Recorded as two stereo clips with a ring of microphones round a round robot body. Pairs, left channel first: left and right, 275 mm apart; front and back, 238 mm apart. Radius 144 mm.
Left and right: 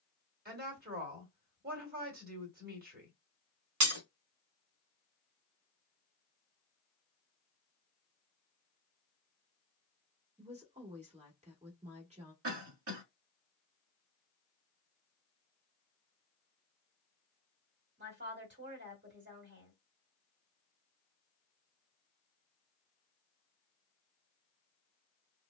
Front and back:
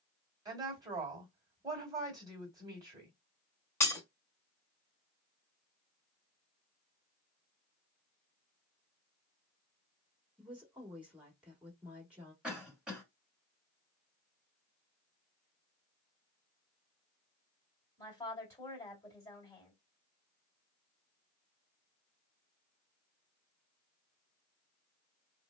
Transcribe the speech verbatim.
And after all, what have I to do with Dmitri? He was always like that with my John. My father tore it up with his own hands.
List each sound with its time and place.
0.5 s a woman speaking: 115° right, 1.6 m
3.8 s breaking glass: 80° right, 1.1 m
10.4 s a woman speaking: 100° right, 1.4 m
12.4 s a cough: 95° right, 1.4 m
18.0 s a woman speaking: 75° right, 1.7 m